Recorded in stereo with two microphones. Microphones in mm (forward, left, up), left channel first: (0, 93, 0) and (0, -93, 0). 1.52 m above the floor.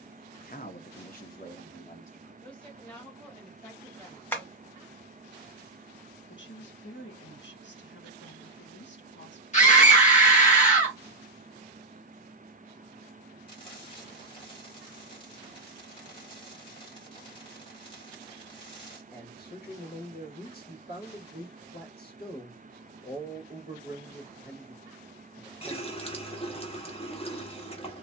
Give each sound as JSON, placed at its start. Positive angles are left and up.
{"t": 0.3, "sound": "a man speaking", "side_deg": 50, "distance_m": 0.5}
{"t": 2.4, "sound": "a woman speaking", "side_deg": 25, "distance_m": 1.7}
{"t": 4.3, "sound": "tapping", "side_deg": 10, "distance_m": 0.8}
{"t": 6.3, "sound": "a woman speaking", "side_deg": 80, "distance_m": 1.5}
{"t": 9.5, "sound": "a scream", "side_deg": 40, "distance_m": 1.2}
{"t": 13.5, "sound": "frying", "side_deg": 25, "distance_m": 1.6}
{"t": 19.1, "sound": "a man speaking", "side_deg": 55, "distance_m": 1.5}
{"t": 25.6, "sound": "a running tap", "side_deg": 30, "distance_m": 0.8}